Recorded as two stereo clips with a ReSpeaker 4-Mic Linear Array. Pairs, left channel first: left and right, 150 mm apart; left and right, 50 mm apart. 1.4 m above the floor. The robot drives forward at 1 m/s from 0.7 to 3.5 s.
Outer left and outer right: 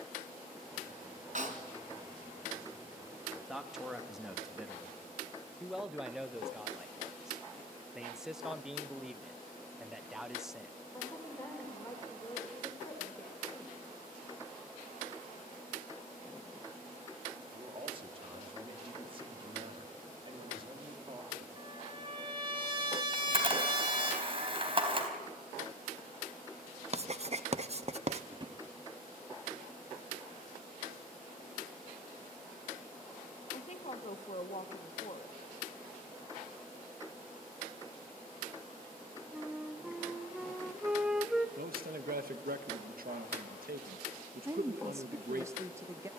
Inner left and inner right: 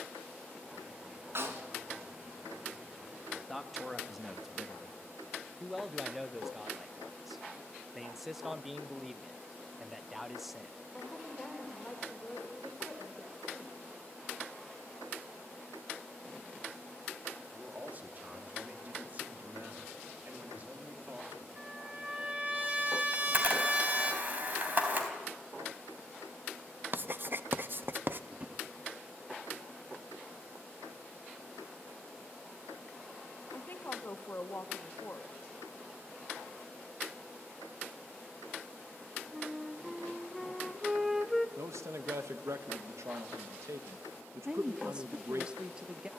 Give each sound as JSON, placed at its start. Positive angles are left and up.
{"t": 1.4, "sound": "a snare drum", "side_deg": -55, "distance_m": 3.0}
{"t": 3.5, "sound": "a man speaking", "side_deg": -5, "distance_m": 1.8}
{"t": 5.6, "sound": "a man speaking", "side_deg": -5, "distance_m": 0.7}
{"t": 10.9, "sound": "a woman speaking", "side_deg": 15, "distance_m": 4.0}
{"t": 17.5, "sound": "a man speaking", "side_deg": -35, "distance_m": 2.5}
{"t": 21.6, "sound": "a trumpet", "side_deg": -35, "distance_m": 3.5}
{"t": 23.1, "sound": "a camera shutter", "side_deg": -35, "distance_m": 3.5}
{"t": 26.9, "sound": "writing", "side_deg": -45, "distance_m": 0.7}
{"t": 28.3, "sound": "a drawer", "side_deg": -30, "distance_m": 1.7}
{"t": 33.5, "sound": "a woman speaking", "side_deg": 50, "distance_m": 1.8}
{"t": 39.3, "sound": "a flute", "side_deg": -5, "distance_m": 1.1}
{"t": 41.6, "sound": "a man speaking", "side_deg": -75, "distance_m": 1.4}
{"t": 44.5, "sound": "a woman speaking", "side_deg": -20, "distance_m": 0.8}